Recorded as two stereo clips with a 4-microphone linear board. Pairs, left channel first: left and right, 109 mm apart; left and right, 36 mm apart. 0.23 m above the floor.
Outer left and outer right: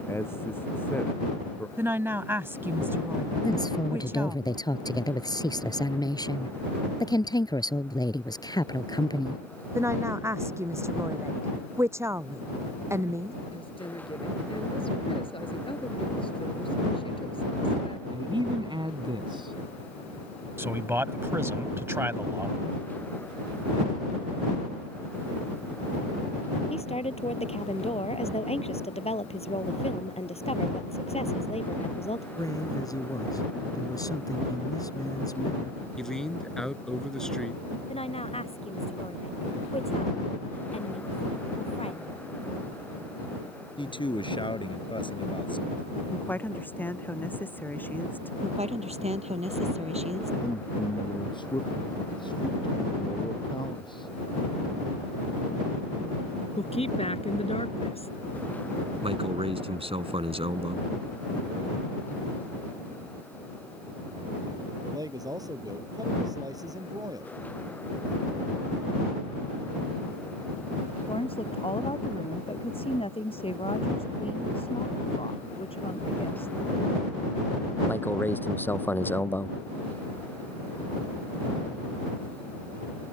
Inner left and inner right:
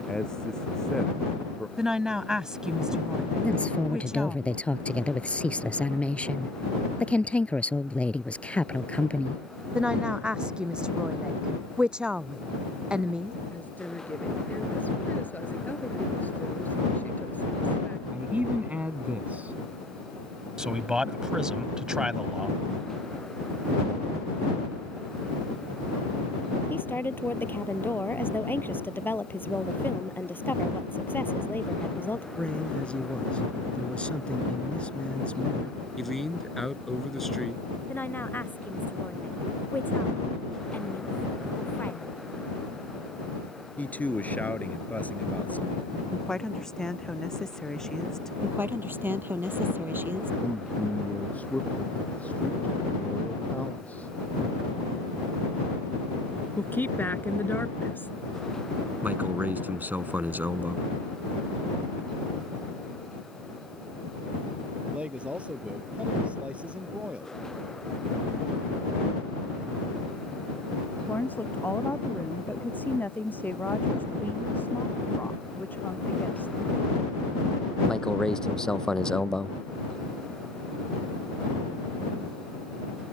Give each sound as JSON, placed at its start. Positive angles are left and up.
{"t": 0.1, "sound": "a man speaking", "side_deg": 20}
{"t": 1.8, "sound": "a woman speaking", "side_deg": -20}
{"t": 3.4, "sound": "a woman speaking", "side_deg": 35}
{"t": 9.8, "sound": "a woman speaking", "side_deg": -25}
{"t": 13.5, "sound": "a woman speaking", "side_deg": 55}
{"t": 18.1, "sound": "a man speaking", "side_deg": -50}
{"t": 20.6, "sound": "a man speaking", "side_deg": -20}
{"t": 26.7, "sound": "a woman speaking", "side_deg": 70}
{"t": 32.4, "sound": "a man speaking", "side_deg": 35}
{"t": 36.0, "sound": "a man speaking", "side_deg": 5}
{"t": 37.9, "sound": "a woman speaking", "side_deg": 65}
{"t": 43.8, "sound": "a man speaking", "side_deg": 50}
{"t": 46.1, "sound": "a woman speaking", "side_deg": 15}
{"t": 48.4, "sound": "a woman speaking", "side_deg": -75}
{"t": 50.4, "sound": "a man speaking", "side_deg": 45}
{"t": 56.6, "sound": "a woman speaking", "side_deg": 65}
{"t": 59.0, "sound": "a man speaking", "side_deg": -60}
{"t": 64.8, "sound": "a man speaking", "side_deg": -35}
{"t": 71.1, "sound": "a woman speaking", "side_deg": 60}
{"t": 77.9, "sound": "a man speaking", "side_deg": 20}